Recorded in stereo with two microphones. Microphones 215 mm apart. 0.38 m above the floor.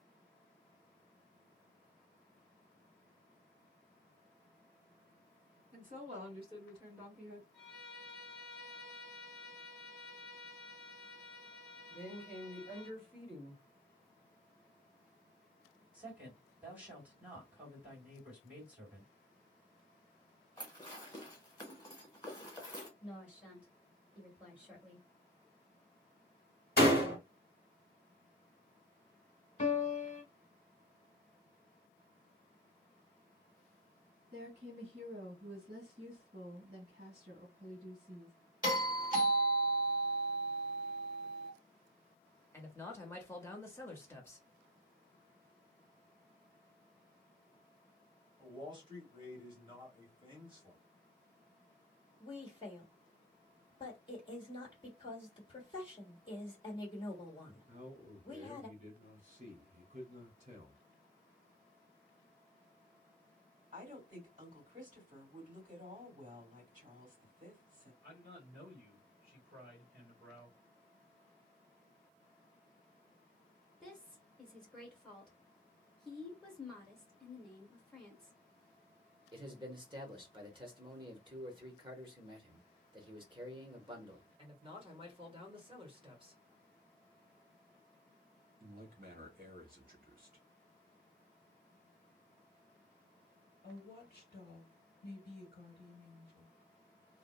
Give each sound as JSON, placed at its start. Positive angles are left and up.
{"t": 5.7, "sound": "a woman speaking", "side_deg": -40, "distance_m": 1.5}
{"t": 7.5, "sound": "a violin", "side_deg": 0, "distance_m": 1.0}
{"t": 11.9, "sound": "a woman speaking", "side_deg": -25, "distance_m": 1.3}
{"t": 15.9, "sound": "a woman speaking", "side_deg": -5, "distance_m": 2.0}
{"t": 20.6, "sound": "dishes clattering", "side_deg": 20, "distance_m": 1.0}
{"t": 23.0, "sound": "a woman speaking", "side_deg": -5, "distance_m": 1.7}
{"t": 26.8, "sound": "a door slam", "side_deg": 50, "distance_m": 1.2}
{"t": 29.6, "sound": "a piano", "side_deg": 35, "distance_m": 0.7}
{"t": 34.3, "sound": "a woman speaking", "side_deg": -50, "distance_m": 1.8}
{"t": 38.6, "sound": "a doorbell", "side_deg": -20, "distance_m": 1.5}
{"t": 42.5, "sound": "a man speaking", "side_deg": 10, "distance_m": 0.9}
{"t": 48.4, "sound": "a man speaking", "side_deg": -20, "distance_m": 1.5}
{"t": 52.2, "sound": "a woman speaking", "side_deg": 25, "distance_m": 1.5}
{"t": 57.7, "sound": "a man speaking", "side_deg": -30, "distance_m": 1.0}
{"t": 63.7, "sound": "a woman speaking", "side_deg": -35, "distance_m": 1.9}
{"t": 68.0, "sound": "a man speaking", "side_deg": -45, "distance_m": 1.9}
{"t": 73.8, "sound": "a woman speaking", "side_deg": 5, "distance_m": 0.9}
{"t": 79.3, "sound": "a man speaking", "side_deg": -20, "distance_m": 0.8}
{"t": 84.4, "sound": "a man speaking", "side_deg": -25, "distance_m": 1.0}
{"t": 88.6, "sound": "a man speaking", "side_deg": -45, "distance_m": 1.1}
{"t": 93.6, "sound": "a woman speaking", "side_deg": 45, "distance_m": 1.5}